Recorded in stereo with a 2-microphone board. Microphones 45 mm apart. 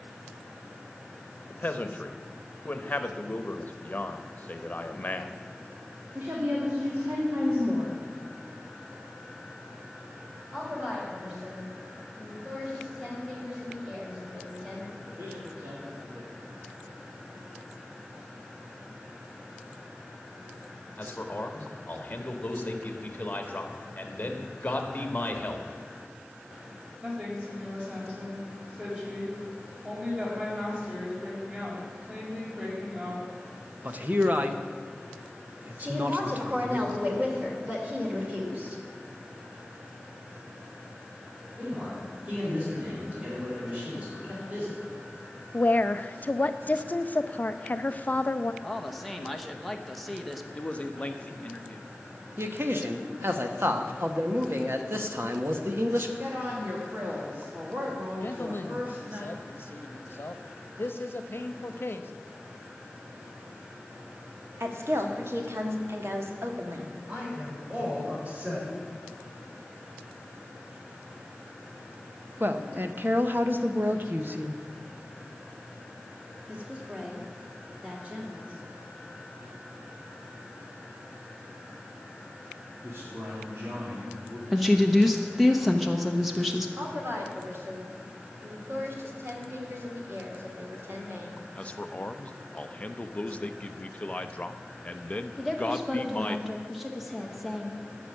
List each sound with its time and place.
1.5 s a man speaking: 40° left (ahead or behind), 0.9 m
6.2 s a woman speaking: 60° right (ahead or behind), 2.0 m
10.5 s a woman speaking: 10° right (ahead or behind), 4.5 m
15.0 s a man speaking: 65° right (ahead or behind), 2 m
21.0 s a man speaking: 35° left (ahead or behind), 1.7 m
27.0 s a woman speaking: 35° right (ahead or behind), 4.5 m
33.8 s a man speaking: 40° right (ahead or behind), 0.8 m
35.8 s a woman speaking: 40° right (ahead or behind), 2.5 m
41.5 s a man speaking: 35° right (ahead or behind), 5 m
45.5 s a woman speaking: 40° left (ahead or behind), 0.5 m
48.6 s a man speaking: centre (ahead or behind), 1.0 m
50.5 s a man speaking: 30° left (ahead or behind), 1.0 m
52.4 s a man speaking: 60° right (ahead or behind), 1.1 m
56.2 s a woman speaking: 50° right (ahead or behind), 1.9 m
58.2 s a man speaking: 60° left (ahead or behind), 0.9 m
64.6 s a woman speaking: 75° right (ahead or behind), 1.5 m
67.1 s a woman speaking: 35° right (ahead or behind), 4.5 m
72.4 s a woman speaking: 50° right (ahead or behind), 0.8 m
76.5 s a woman speaking: 30° right (ahead or behind), 2.5 m
82.8 s a man speaking: 65° right (ahead or behind), 2 m
84.5 s a woman speaking: 5° right (ahead or behind), 0.7 m
86.8 s a woman speaking: 65° right (ahead or behind), 2.5 m
91.6 s a man speaking: 30° left (ahead or behind), 0.6 m
95.4 s a woman speaking: 5° right (ahead or behind), 1.6 m